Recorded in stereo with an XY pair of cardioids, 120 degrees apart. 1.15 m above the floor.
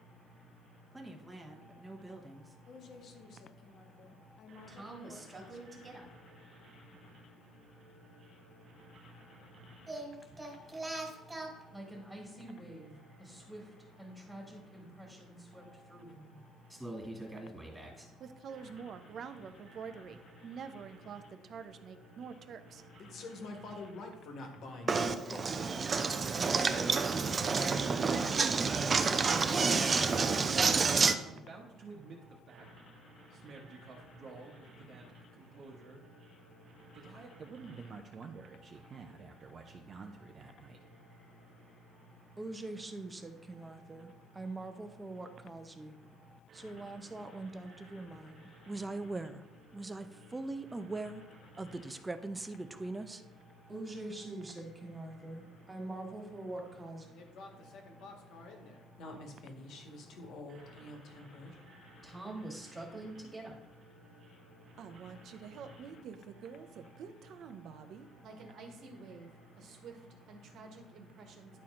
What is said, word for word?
Plenty of land, but no buildings. Tom was struggling to get up. In the glass. Like an icy wave, a swift and tragic impression swept through him. Slowly he took out his money bags. With colors more, groundwork, embroidery, never in cloth that Tartars make, nor Turks. It serves my father right for not buying it. Bound to admit the fact, Smerdikov drawled with pedantic composure, that I... It wouldn't have been much wonder if she had after what she'd gone through that night. O Jesu, said King Arthur, I marvel for what cause ye. Sir Lancelot went out of your mind. Was I aware, was I fully aware of the discrepancy between us? O Jesu, said King Arthur, I marvel for what cause. You dropped the second boxcar in there. Not Miss Minnie, she was too old and ill-tempered. Tom was struggling to get up. I want you to help me give the girls a good time, Bobby. Like an icy wave, a swift and tragic impression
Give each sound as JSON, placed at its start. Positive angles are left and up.
{"t": 0.9, "sound": "a woman speaking", "azimuth_deg": -10, "distance_m": 1.1}
{"t": 2.7, "sound": "a woman speaking", "azimuth_deg": 55, "distance_m": 1.4}
{"t": 4.7, "sound": "a woman speaking", "azimuth_deg": -20, "distance_m": 2.0}
{"t": 9.9, "sound": "singing", "azimuth_deg": -15, "distance_m": 2.0}
{"t": 11.7, "sound": "a woman speaking", "azimuth_deg": -5, "distance_m": 1.9}
{"t": 16.7, "sound": "a man speaking", "azimuth_deg": -10, "distance_m": 2.0}
{"t": 18.2, "sound": "a woman speaking", "azimuth_deg": -50, "distance_m": 0.6}
{"t": 23.0, "sound": "a man speaking", "azimuth_deg": 55, "distance_m": 1.6}
{"t": 24.9, "sound": "knocking", "azimuth_deg": -30, "distance_m": 0.5}
{"t": 31.2, "sound": "a man speaking", "azimuth_deg": -55, "distance_m": 1.1}
{"t": 37.4, "sound": "a man speaking", "azimuth_deg": -40, "distance_m": 0.6}
{"t": 42.4, "sound": "a woman speaking", "azimuth_deg": -15, "distance_m": 0.7}
{"t": 48.7, "sound": "a woman speaking", "azimuth_deg": -15, "distance_m": 0.5}
{"t": 53.7, "sound": "a woman speaking", "azimuth_deg": -20, "distance_m": 1.9}
{"t": 57.1, "sound": "a man speaking", "azimuth_deg": 70, "distance_m": 1.7}
{"t": 59.0, "sound": "a woman speaking", "azimuth_deg": 60, "distance_m": 1.6}
{"t": 62.0, "sound": "a woman speaking", "azimuth_deg": -20, "distance_m": 1.8}
{"t": 64.8, "sound": "a woman speaking", "azimuth_deg": -60, "distance_m": 0.7}
{"t": 68.2, "sound": "a woman speaking", "azimuth_deg": -60, "distance_m": 1.4}